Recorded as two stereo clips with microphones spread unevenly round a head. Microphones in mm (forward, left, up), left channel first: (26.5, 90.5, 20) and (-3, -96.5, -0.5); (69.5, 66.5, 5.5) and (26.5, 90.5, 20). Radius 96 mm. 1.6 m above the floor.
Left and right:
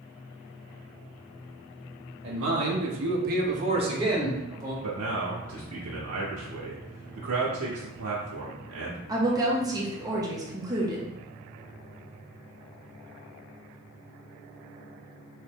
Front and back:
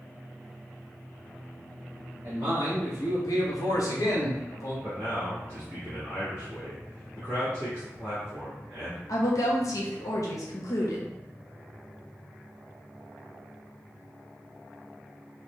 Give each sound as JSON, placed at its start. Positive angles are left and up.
{"t": 2.2, "sound": "a man speaking", "azimuth_deg": -135, "distance_m": 0.7}
{"t": 4.8, "sound": "a man speaking", "azimuth_deg": -110, "distance_m": 0.7}
{"t": 9.1, "sound": "a woman speaking", "azimuth_deg": -25, "distance_m": 1.0}